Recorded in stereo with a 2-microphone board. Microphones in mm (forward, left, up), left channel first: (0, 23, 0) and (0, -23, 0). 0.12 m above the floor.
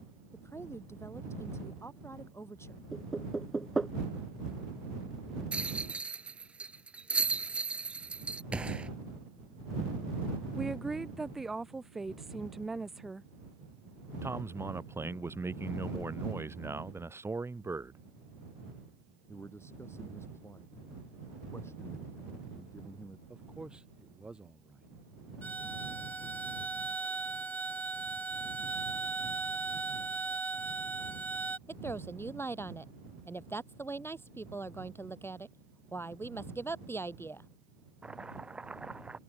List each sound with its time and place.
0.3 s a woman speaking: 70° left (ahead or behind)
2.9 s knocking: 15° left (ahead or behind)
5.5 s a rattle: 25° right (ahead or behind)
8.5 s a gunshot: 25° right (ahead or behind)
10.6 s a woman speaking: 5° right (ahead or behind)
14.2 s a man speaking: 70° right (ahead or behind)
19.3 s a man speaking: 70° left (ahead or behind)
23.3 s a man speaking: 20° right (ahead or behind)
25.4 s a violin: 35° left (ahead or behind)
31.7 s a woman speaking: 60° left (ahead or behind)
38.0 s chopping: 25° right (ahead or behind)